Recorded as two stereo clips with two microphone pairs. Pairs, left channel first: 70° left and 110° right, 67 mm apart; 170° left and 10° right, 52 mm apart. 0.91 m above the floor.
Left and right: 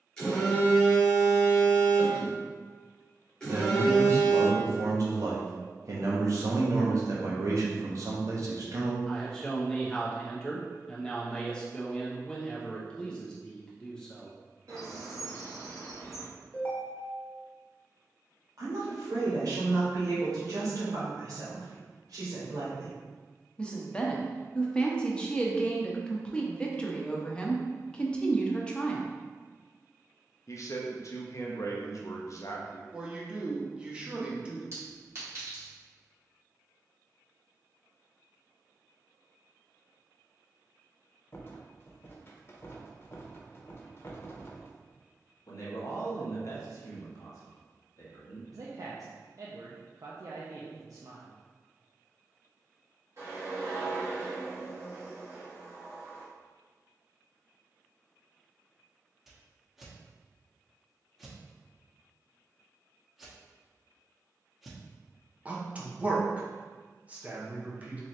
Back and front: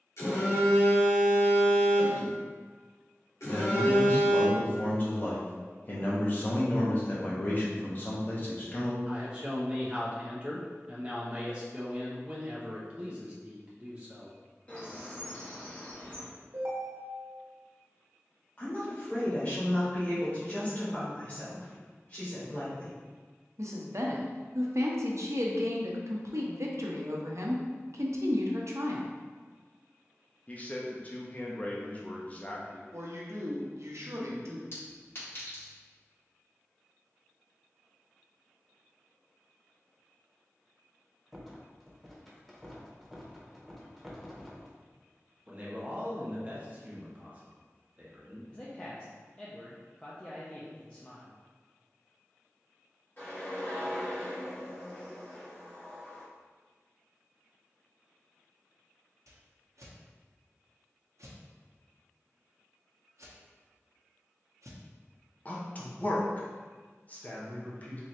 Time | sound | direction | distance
0.2 | a phone buzzing | 150° left | 1.5 m
3.5 | a man speaking | 140° right | 0.8 m
9.1 | a man speaking | 5° left | 0.6 m
14.7 | a bird | 130° right | 1.3 m
16.5 | a ringtone | 10° left | 0.8 m
18.6 | a woman speaking | 135° right | 1.7 m
23.6 | a woman speaking | straight ahead | 0.6 m
30.5 | a man speaking | 110° left | 0.7 m
32.9 | a man speaking | 35° right | 0.9 m
34.7 | a clink | 155° right | 1.8 m
41.3 | a rattle | 75° left | 0.6 m
45.5 | a man speaking | 45° left | 1.2 m
48.5 | a man speaking | 125° right | 0.5 m
53.2 | a whoosh | 150° right | 2.0 m
59.3 | a whoosh | 20° right | 0.7 m
65.5 | a man speaking | 155° right | 0.8 m